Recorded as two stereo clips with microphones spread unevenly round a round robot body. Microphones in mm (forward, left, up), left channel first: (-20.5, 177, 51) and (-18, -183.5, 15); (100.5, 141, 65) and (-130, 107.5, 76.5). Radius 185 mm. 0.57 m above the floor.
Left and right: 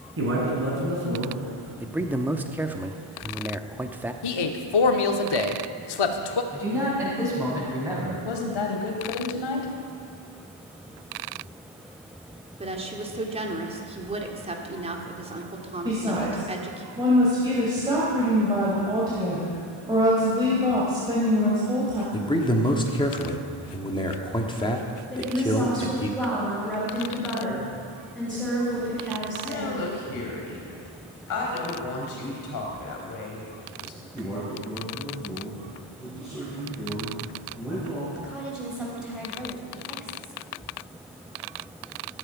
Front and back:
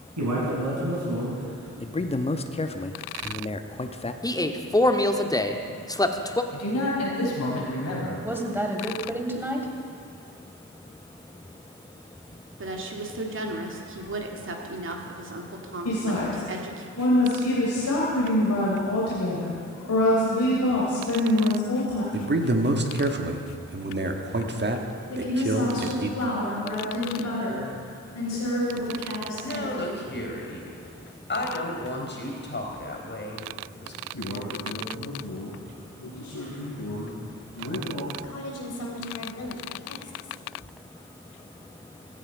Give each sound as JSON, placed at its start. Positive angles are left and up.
{"t": 0.2, "sound": "a man speaking", "azimuth_deg": -145, "distance_m": 5.5}
{"t": 1.8, "sound": "a man speaking", "azimuth_deg": -20, "distance_m": 0.8}
{"t": 4.2, "sound": "a man speaking", "azimuth_deg": 80, "distance_m": 1.4}
{"t": 6.5, "sound": "a man speaking", "azimuth_deg": -5, "distance_m": 5.0}
{"t": 8.2, "sound": "a woman speaking", "azimuth_deg": 110, "distance_m": 3.0}
{"t": 12.6, "sound": "a woman speaking", "azimuth_deg": -155, "distance_m": 2.0}
{"t": 15.8, "sound": "a woman speaking", "azimuth_deg": -10, "distance_m": 2.5}
{"t": 22.1, "sound": "a man speaking", "azimuth_deg": 170, "distance_m": 1.6}
{"t": 25.1, "sound": "a woman speaking", "azimuth_deg": 5, "distance_m": 7.0}
{"t": 29.4, "sound": "a woman speaking", "azimuth_deg": 50, "distance_m": 3.5}
{"t": 34.1, "sound": "a man speaking", "azimuth_deg": 0, "distance_m": 5.5}
{"t": 38.1, "sound": "a woman speaking", "azimuth_deg": -5, "distance_m": 3.0}